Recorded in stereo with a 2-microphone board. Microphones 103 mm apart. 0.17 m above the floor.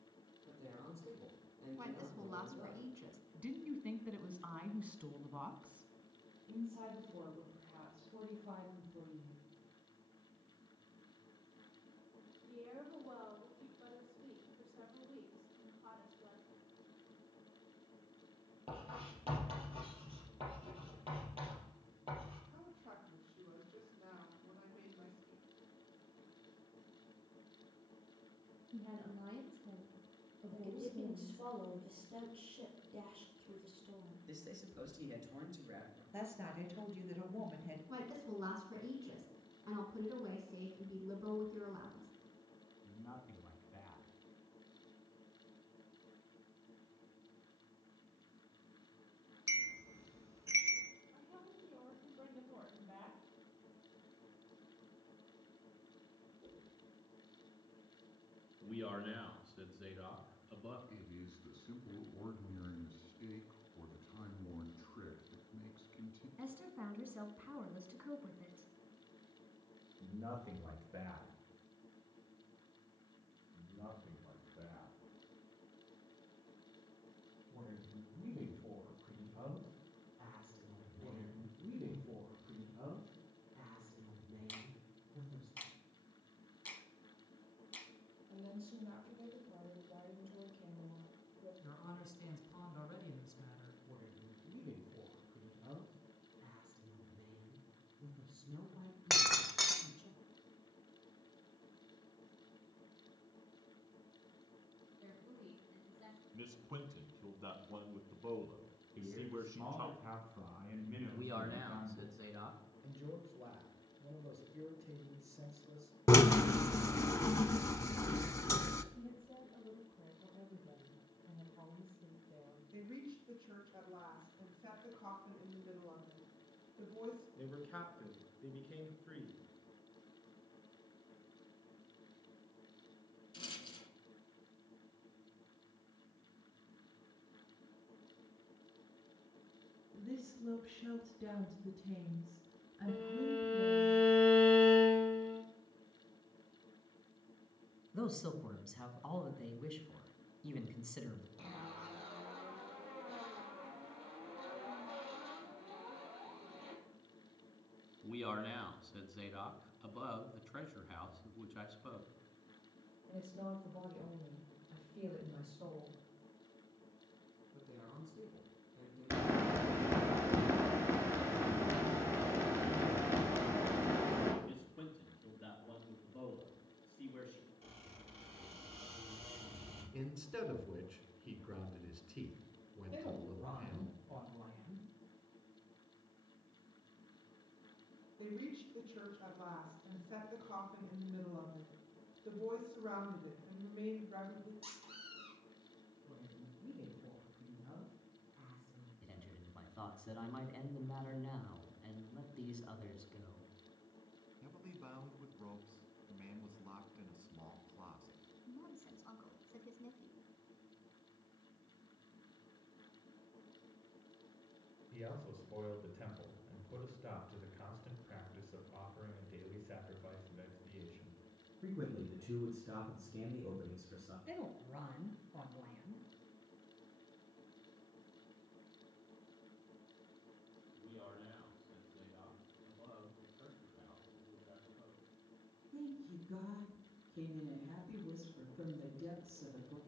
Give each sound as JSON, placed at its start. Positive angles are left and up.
{"t": 0.5, "sound": "a man speaking", "side_deg": -35, "distance_m": 4.5}
{"t": 1.8, "sound": "a woman speaking", "side_deg": -30, "distance_m": 1.2}
{"t": 3.3, "sound": "a woman speaking", "side_deg": -15, "distance_m": 1.2}
{"t": 6.5, "sound": "a woman speaking", "side_deg": -75, "distance_m": 4.0}
{"t": 12.5, "sound": "a woman speaking", "side_deg": -70, "distance_m": 6.0}
{"t": 18.7, "sound": "writing", "side_deg": -65, "distance_m": 5.0}
{"t": 22.5, "sound": "a woman speaking", "side_deg": -65, "distance_m": 5.0}
{"t": 28.7, "sound": "a woman speaking", "side_deg": -55, "distance_m": 4.0}
{"t": 30.5, "sound": "a woman speaking", "side_deg": -65, "distance_m": 3.0}
{"t": 34.3, "sound": "a man speaking", "side_deg": -40, "distance_m": 2.5}
{"t": 36.1, "sound": "a woman speaking", "side_deg": -25, "distance_m": 3.0}
{"t": 37.9, "sound": "a woman speaking", "side_deg": -40, "distance_m": 2.0}
{"t": 42.8, "sound": "a man speaking", "side_deg": 20, "distance_m": 1.0}
{"t": 49.5, "sound": "a bell", "side_deg": -30, "distance_m": 0.9}
{"t": 51.1, "sound": "a woman speaking", "side_deg": -75, "distance_m": 6.5}
{"t": 56.4, "sound": "a whoosh", "side_deg": -65, "distance_m": 4.0}
{"t": 58.6, "sound": "a man speaking", "side_deg": -10, "distance_m": 2.5}
{"t": 60.9, "sound": "a man speaking", "side_deg": 25, "distance_m": 1.0}
{"t": 66.4, "sound": "a woman speaking", "side_deg": -20, "distance_m": 1.4}
{"t": 70.0, "sound": "a man speaking", "side_deg": -40, "distance_m": 2.0}
{"t": 73.5, "sound": "a man speaking", "side_deg": -65, "distance_m": 3.5}
{"t": 77.5, "sound": "a woman speaking", "side_deg": -55, "distance_m": 6.0}
{"t": 81.0, "sound": "a woman speaking", "side_deg": -55, "distance_m": 3.0}
{"t": 84.5, "sound": "a finger snap", "side_deg": 15, "distance_m": 0.8}
{"t": 88.3, "sound": "a woman speaking", "side_deg": -65, "distance_m": 3.5}
{"t": 91.6, "sound": "a man speaking", "side_deg": 35, "distance_m": 2.0}
{"t": 93.8, "sound": "a woman speaking", "side_deg": -45, "distance_m": 3.0}
{"t": 99.1, "sound": "breaking glass", "side_deg": 0, "distance_m": 1.4}
{"t": 105.0, "sound": "a woman speaking", "side_deg": -80, "distance_m": 6.0}
{"t": 106.3, "sound": "a man speaking", "side_deg": -35, "distance_m": 1.1}
{"t": 109.0, "sound": "a man speaking", "side_deg": -20, "distance_m": 1.5}
{"t": 111.1, "sound": "a man speaking", "side_deg": -35, "distance_m": 1.5}
{"t": 112.8, "sound": "a man speaking", "side_deg": -30, "distance_m": 3.0}
{"t": 116.1, "sound": "a drill", "side_deg": 30, "distance_m": 0.6}
{"t": 118.9, "sound": "a woman speaking", "side_deg": -60, "distance_m": 5.0}
{"t": 122.7, "sound": "a woman speaking", "side_deg": -45, "distance_m": 3.5}
{"t": 127.4, "sound": "a man speaking", "side_deg": 15, "distance_m": 2.0}
{"t": 133.3, "sound": "a rattle", "side_deg": 55, "distance_m": 0.9}
{"t": 139.9, "sound": "a woman speaking", "side_deg": -5, "distance_m": 2.5}
{"t": 142.9, "sound": "a violin", "side_deg": 15, "distance_m": 1.1}
{"t": 147.9, "sound": "a man speaking", "side_deg": 5, "distance_m": 1.2}
{"t": 151.4, "sound": "a zipper", "side_deg": -80, "distance_m": 4.0}
{"t": 158.0, "sound": "a man speaking", "side_deg": 0, "distance_m": 1.2}
{"t": 163.1, "sound": "a woman speaking", "side_deg": -70, "distance_m": 5.5}
{"t": 167.5, "sound": "a man speaking", "side_deg": -35, "distance_m": 1.9}
{"t": 169.1, "sound": "a pop", "side_deg": -25, "distance_m": 2.5}
{"t": 174.4, "sound": "a man speaking", "side_deg": 5, "distance_m": 2.5}
{"t": 177.6, "sound": "a squeak", "side_deg": -90, "distance_m": 6.5}
{"t": 179.9, "sound": "a man speaking", "side_deg": -10, "distance_m": 1.9}
{"t": 182.9, "sound": "a woman speaking", "side_deg": -65, "distance_m": 3.5}
{"t": 188.2, "sound": "a woman speaking", "side_deg": -55, "distance_m": 3.0}
{"t": 194.6, "sound": "a squeak", "side_deg": -70, "distance_m": 3.0}
{"t": 196.0, "sound": "a woman speaking", "side_deg": -30, "distance_m": 1.9}
{"t": 199.0, "sound": "a man speaking", "side_deg": 10, "distance_m": 1.3}
{"t": 204.4, "sound": "a man speaking", "side_deg": -15, "distance_m": 1.2}
{"t": 208.5, "sound": "a woman speaking", "side_deg": 25, "distance_m": 1.1}
{"t": 214.9, "sound": "a man speaking", "side_deg": -20, "distance_m": 3.5}
{"t": 221.6, "sound": "a man speaking", "side_deg": -30, "distance_m": 2.0}
{"t": 224.3, "sound": "a woman speaking", "side_deg": -15, "distance_m": 2.5}
{"t": 230.8, "sound": "a man speaking", "side_deg": -55, "distance_m": 4.0}
{"t": 235.7, "sound": "a woman speaking", "side_deg": -80, "distance_m": 6.5}